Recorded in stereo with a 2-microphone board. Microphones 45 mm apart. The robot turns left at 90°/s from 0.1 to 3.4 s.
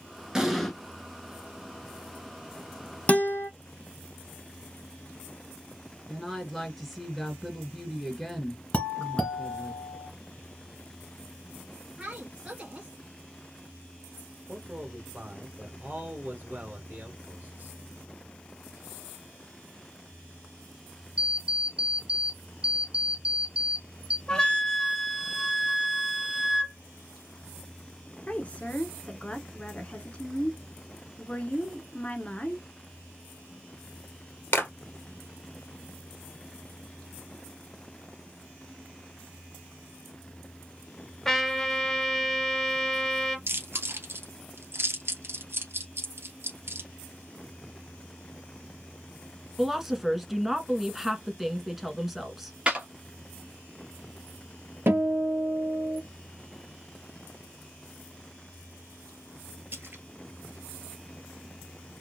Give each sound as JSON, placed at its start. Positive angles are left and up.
{"t": 0.3, "sound": "an explosion", "azimuth_deg": -155, "distance_m": 1.1}
{"t": 3.1, "sound": "a guitar", "side_deg": 30, "distance_m": 0.7}
{"t": 6.1, "sound": "a woman speaking", "side_deg": 0, "distance_m": 2.5}
{"t": 8.7, "sound": "a doorbell", "side_deg": 25, "distance_m": 1.7}
{"t": 12.0, "sound": "a woman speaking", "side_deg": -20, "distance_m": 2.0}
{"t": 14.5, "sound": "a man speaking", "side_deg": -35, "distance_m": 2.0}
{"t": 21.2, "sound": "an alarm clock", "side_deg": -25, "distance_m": 0.7}
{"t": 24.3, "sound": "a flute", "side_deg": 15, "distance_m": 0.9}
{"t": 28.3, "sound": "a woman speaking", "side_deg": 25, "distance_m": 1.1}
{"t": 34.5, "sound": "a clap", "side_deg": 50, "distance_m": 1.6}
{"t": 41.2, "sound": "a trumpet", "side_deg": 5, "distance_m": 2.0}
{"t": 43.5, "sound": "chewing", "side_deg": -60, "distance_m": 1.4}
{"t": 49.6, "sound": "a woman speaking", "side_deg": -5, "distance_m": 1.2}
{"t": 52.7, "sound": "a clap", "side_deg": -25, "distance_m": 2.0}
{"t": 54.9, "sound": "a guitar", "side_deg": -50, "distance_m": 2.0}
{"t": 59.7, "sound": "a splash", "side_deg": -55, "distance_m": 1.5}